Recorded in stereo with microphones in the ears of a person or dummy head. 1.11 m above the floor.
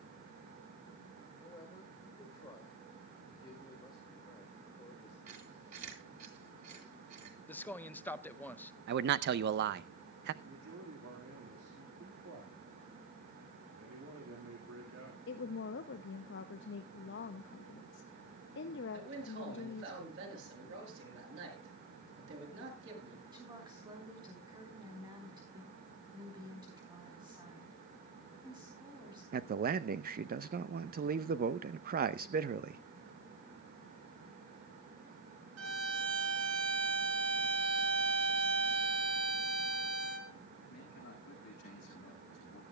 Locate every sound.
1.4 s a man speaking: 15° left (ahead or behind), 2 m
5.3 s a squeak: 35° right (ahead or behind), 3 m
7.5 s a man speaking: 15° left (ahead or behind), 0.6 m
8.9 s a man speaking: 65° right (ahead or behind), 0.5 m
10.4 s a man speaking: 85° right, 2 m
15.3 s a woman speaking: 50° left (ahead or behind), 0.6 m
18.9 s a man speaking: 60° right (ahead or behind), 9 m
23.3 s a woman speaking: 25° right (ahead or behind), 4 m
29.3 s a man speaking: 50° right (ahead or behind), 0.6 m
35.6 s a violin: 85° right, 3 m
40.7 s a man speaking: 50° left (ahead or behind), 6 m